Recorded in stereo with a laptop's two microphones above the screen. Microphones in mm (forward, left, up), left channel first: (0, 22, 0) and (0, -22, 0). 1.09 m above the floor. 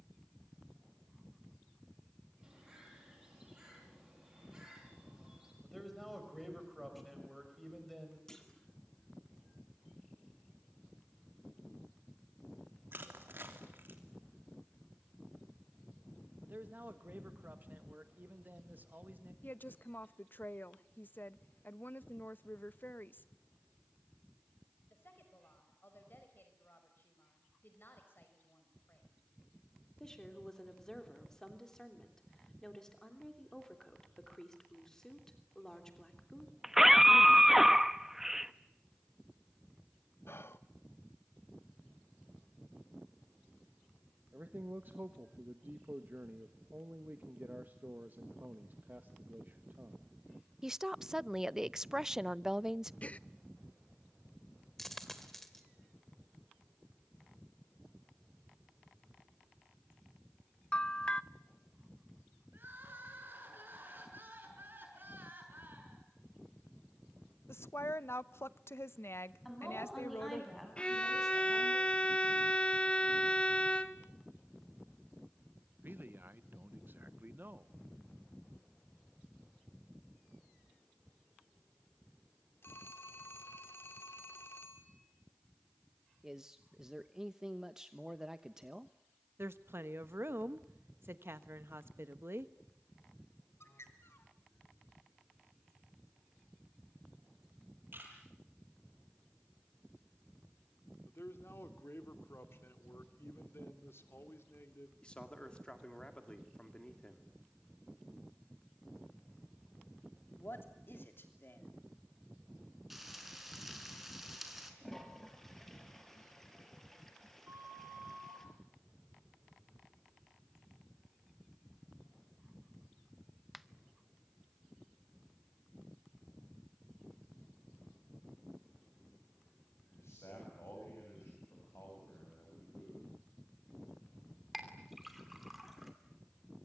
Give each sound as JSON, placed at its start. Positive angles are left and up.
{"t": 2.4, "sound": "a bird", "side_deg": -15, "distance_m": 8.0}
{"t": 5.6, "sound": "a man speaking", "side_deg": 0, "distance_m": 5.0}
{"t": 8.3, "sound": "a clunk", "side_deg": 15, "distance_m": 2.0}
{"t": 12.9, "sound": "crushing", "side_deg": -55, "distance_m": 3.0}
{"t": 16.4, "sound": "a man speaking", "side_deg": -45, "distance_m": 1.8}
{"t": 19.4, "sound": "a woman speaking", "side_deg": 45, "distance_m": 0.9}
{"t": 24.9, "sound": "a woman speaking", "side_deg": 50, "distance_m": 4.5}
{"t": 30.0, "sound": "a woman speaking", "side_deg": 10, "distance_m": 3.0}
{"t": 36.6, "sound": "a scream", "side_deg": -5, "distance_m": 1.3}
{"t": 40.3, "sound": "whispering", "side_deg": 65, "distance_m": 1.0}
{"t": 44.3, "sound": "a man speaking", "side_deg": -45, "distance_m": 1.5}
{"t": 50.6, "sound": "a woman speaking", "side_deg": -10, "distance_m": 0.5}
{"t": 53.0, "sound": "a gasp", "side_deg": 30, "distance_m": 0.5}
{"t": 54.8, "sound": "a dropped coin", "side_deg": 5, "distance_m": 1.7}
{"t": 60.7, "sound": "a bell", "side_deg": 25, "distance_m": 0.6}
{"t": 62.5, "sound": "crying", "side_deg": -50, "distance_m": 7.0}
{"t": 67.5, "sound": "a woman speaking", "side_deg": 70, "distance_m": 0.7}
{"t": 69.5, "sound": "a woman speaking", "side_deg": 5, "distance_m": 9.5}
{"t": 70.8, "sound": "a violin", "side_deg": 25, "distance_m": 1.4}
{"t": 75.8, "sound": "a man speaking", "side_deg": -50, "distance_m": 1.1}
{"t": 82.6, "sound": "a phone ringing", "side_deg": 60, "distance_m": 2.0}
{"t": 86.2, "sound": "a man speaking", "side_deg": -10, "distance_m": 1.0}
{"t": 89.4, "sound": "a woman speaking", "side_deg": -65, "distance_m": 1.2}
{"t": 93.6, "sound": "a bird", "side_deg": 75, "distance_m": 2.5}
{"t": 97.9, "sound": "a camera shutter", "side_deg": -50, "distance_m": 9.5}
{"t": 101.0, "sound": "a man speaking", "side_deg": 65, "distance_m": 2.5}
{"t": 105.0, "sound": "a man speaking", "side_deg": 25, "distance_m": 2.5}
{"t": 110.4, "sound": "a man speaking", "side_deg": 55, "distance_m": 3.0}
{"t": 112.9, "sound": "frying", "side_deg": -5, "distance_m": 5.0}
{"t": 114.8, "sound": "a toilet flushing", "side_deg": 10, "distance_m": 4.5}
{"t": 117.5, "sound": "a flute", "side_deg": -80, "distance_m": 4.0}
{"t": 123.5, "sound": "a finger snap", "side_deg": -5, "distance_m": 0.5}
{"t": 129.9, "sound": "a man speaking", "side_deg": 80, "distance_m": 7.5}
{"t": 134.5, "sound": "a clink", "side_deg": 0, "distance_m": 2.5}